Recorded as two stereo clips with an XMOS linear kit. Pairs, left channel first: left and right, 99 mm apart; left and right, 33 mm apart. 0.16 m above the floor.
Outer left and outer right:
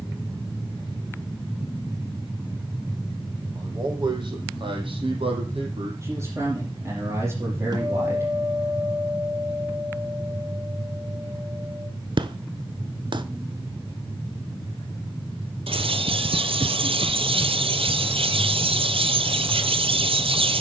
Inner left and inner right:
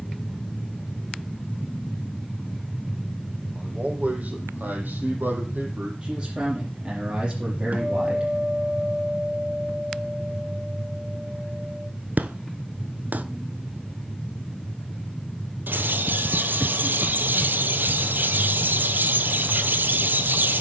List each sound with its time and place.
3.5 s a man speaking: 50° right (ahead or behind), 6.5 m; by 5.9 s 75° right (ahead or behind), 5 m
6.0 s a man speaking: 30° right (ahead or behind), 5 m
7.7 s a guitar: 45° right (ahead or behind), 2.5 m
12.2 s an explosion: 55° right (ahead or behind), 0.9 m
15.7 s a bird: 70° right (ahead or behind), 1.0 m